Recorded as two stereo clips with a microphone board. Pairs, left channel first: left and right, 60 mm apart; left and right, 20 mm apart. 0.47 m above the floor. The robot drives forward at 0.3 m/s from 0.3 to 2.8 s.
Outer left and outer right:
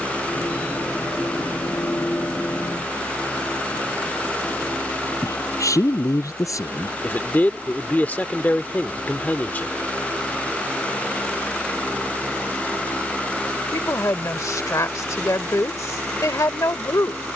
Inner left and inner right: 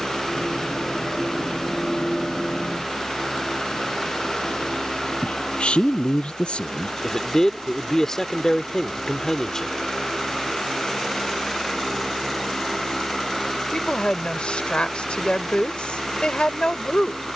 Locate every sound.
5.2 s a man speaking: 60° left (ahead or behind)
7.0 s a man speaking: 30° left (ahead or behind)
13.7 s a woman speaking: 60° left (ahead or behind)